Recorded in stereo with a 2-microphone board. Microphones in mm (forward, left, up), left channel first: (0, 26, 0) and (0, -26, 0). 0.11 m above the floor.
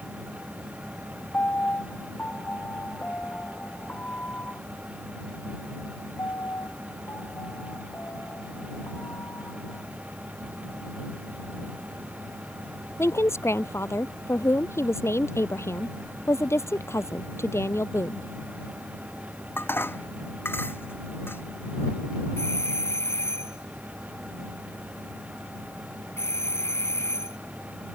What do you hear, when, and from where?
1.3 s a piano: 30° left (ahead or behind)
6.2 s a piano: 65° left (ahead or behind)
13.0 s a woman speaking: 60° left (ahead or behind)
19.6 s dishes clattering: 45° left (ahead or behind)
22.4 s a doorbell: 55° left (ahead or behind)